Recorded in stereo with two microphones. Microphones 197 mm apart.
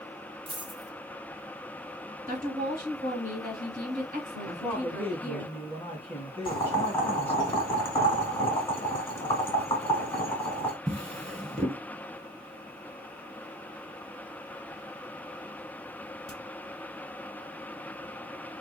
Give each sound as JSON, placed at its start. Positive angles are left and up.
{"t": 0.5, "sound": "a dropped coin", "side_deg": -70, "distance_m": 1.4}
{"t": 2.3, "sound": "a woman speaking", "side_deg": -45, "distance_m": 2.0}
{"t": 4.5, "sound": "a woman speaking", "side_deg": 10, "distance_m": 1.6}
{"t": 6.5, "sound": "boiling", "side_deg": 25, "distance_m": 1.4}
{"t": 10.9, "sound": "a drawer", "side_deg": -30, "distance_m": 1.5}
{"t": 16.3, "sound": "a crack", "side_deg": -15, "distance_m": 1.9}